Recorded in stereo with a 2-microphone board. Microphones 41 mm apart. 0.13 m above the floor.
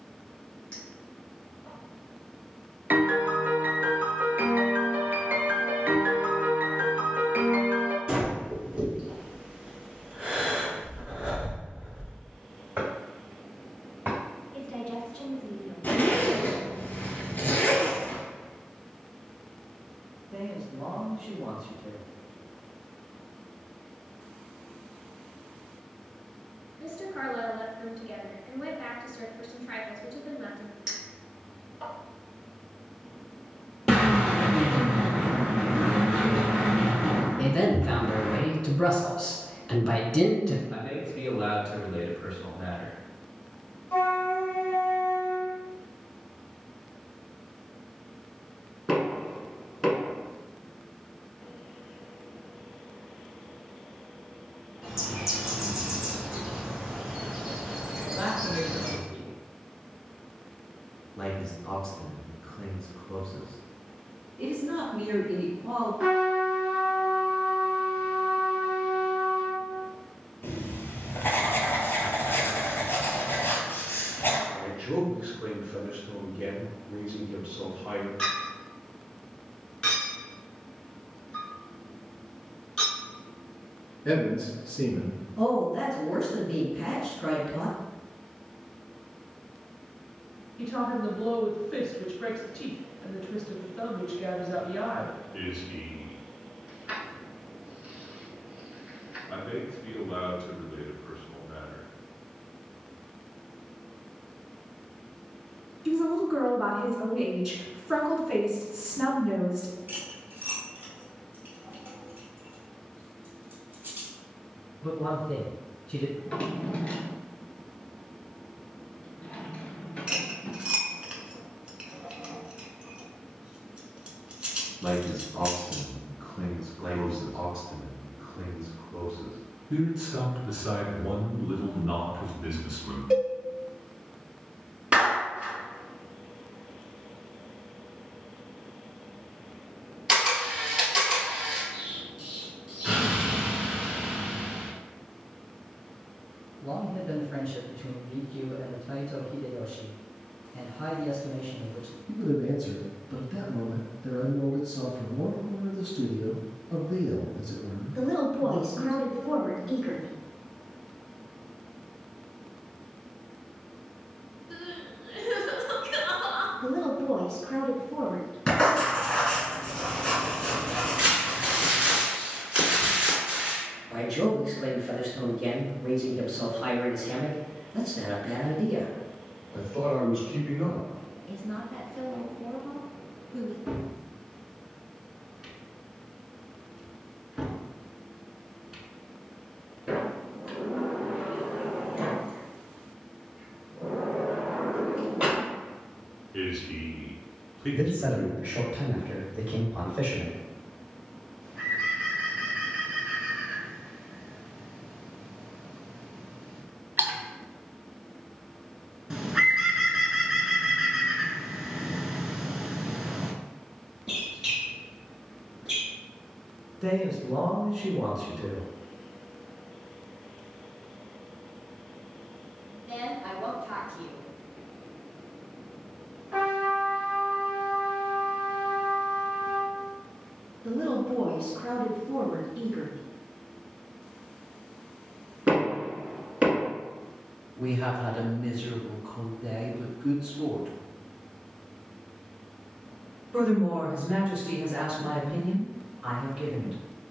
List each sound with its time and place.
0.7 s a clink: 30° left (ahead or behind), 1.2 m
2.9 s a piano: 60° right (ahead or behind), 0.5 m
8.1 s breathing: 25° right (ahead or behind), 1.6 m
12.8 s chopping: 55° right (ahead or behind), 1.7 m
14.5 s a woman speaking: 20° left (ahead or behind), 1.5 m
15.8 s a zipper: 45° left (ahead or behind), 0.9 m
20.3 s a man speaking: 5° right (ahead or behind), 1.5 m
26.8 s a woman speaking: centre (ahead or behind), 1.1 m
30.9 s a clink: 15° right (ahead or behind), 1.3 m
33.9 s a drill: 5° left (ahead or behind), 1.8 m
37.4 s a man speaking: 20° left (ahead or behind), 1.1 m
40.7 s a man speaking: 5° right (ahead or behind), 1.6 m
43.9 s a flute: 75° left (ahead or behind), 0.5 m
48.9 s knocking: 5° right (ahead or behind), 0.9 m
54.8 s a bird: 15° right (ahead or behind), 1.1 m
58.0 s a man speaking: 20° right (ahead or behind), 1.3 m
61.2 s a man speaking: 15° left (ahead or behind), 1.3 m
64.4 s a woman speaking: 25° right (ahead or behind), 1.2 m
66.0 s a trumpet: 25° right (ahead or behind), 1.5 m
70.4 s writing: 65° left (ahead or behind), 0.7 m
74.5 s a man speaking: 25° right (ahead or behind), 1.7 m
78.2 s a clink: 20° left (ahead or behind), 0.9 m
84.0 s a man speaking: 20° left (ahead or behind), 1.7 m
85.4 s a woman speaking: 5° left (ahead or behind), 1.7 m
90.6 s a woman speaking: 20° left (ahead or behind), 1.2 m
95.3 s a man speaking: 10° right (ahead or behind), 1.2 m
96.7 s keys jangling: 30° right (ahead or behind), 1.1 m
99.3 s a man speaking: 20° left (ahead or behind), 1.8 m
105.8 s a woman speaking: 10° right (ahead or behind), 1.0 m
109.9 s cutlery clinking: 55° right (ahead or behind), 1.7 m
114.8 s a man speaking: 25° left (ahead or behind), 1.1 m
116.2 s a drawer: 30° left (ahead or behind), 0.6 m
120.1 s cutlery clinking: 25° right (ahead or behind), 0.7 m
124.8 s a man speaking: 10° left (ahead or behind), 1.2 m
126.8 s a man speaking: 10° right (ahead or behind), 1.5 m
129.7 s a man speaking: 15° right (ahead or behind), 1.1 m
133.1 s a cowbell: 15° right (ahead or behind), 0.6 m
134.9 s a clap: 25° right (ahead or behind), 1.5 m
140.1 s a camera shutter: 15° right (ahead or behind), 1.2 m
141.7 s an explosion: 15° right (ahead or behind), 1.1 m
146.6 s a man speaking: 20° left (ahead or behind), 1.3 m
152.1 s a man speaking: 5° right (ahead or behind), 1.7 m
157.9 s a woman speaking: centre (ahead or behind), 1.3 m
164.5 s crying: 5° right (ahead or behind), 0.8 m
166.6 s a woman speaking: 10° left (ahead or behind), 1.5 m
168.5 s writing: 15° left (ahead or behind), 1.6 m
171.0 s crumpling: 20° right (ahead or behind), 1.9 m
173.9 s a man speaking: 5° left (ahead or behind), 1.6 m
179.5 s a man speaking: 10° right (ahead or behind), 1.8 m
181.3 s a woman speaking: 10° left (ahead or behind), 1.3 m
183.7 s a cupboard door: 5° right (ahead or behind), 0.7 m
189.9 s a sliding door: 25° right (ahead or behind), 1.7 m
196.3 s a man speaking: centre (ahead or behind), 1.1 m
197.7 s a man speaking: 35° right (ahead or behind), 2.0 m
201.4 s a bird: 5° right (ahead or behind), 1.8 m
207.0 s a splash: 65° right (ahead or behind), 0.6 m
209.1 s a bird: 15° right (ahead or behind), 0.6 m
214.1 s a squeak: 15° right (ahead or behind), 1.1 m
216.8 s a man speaking: centre (ahead or behind), 1.1 m
222.9 s a woman speaking: 40° right (ahead or behind), 1.9 m
226.3 s a trumpet: 35° right (ahead or behind), 2.0 m
230.6 s a woman speaking: 25° right (ahead or behind), 1.3 m
235.5 s knocking: 30° right (ahead or behind), 1.4 m
237.6 s a man speaking: 20° right (ahead or behind), 1.6 m
243.3 s a woman speaking: 25° right (ahead or behind), 1.8 m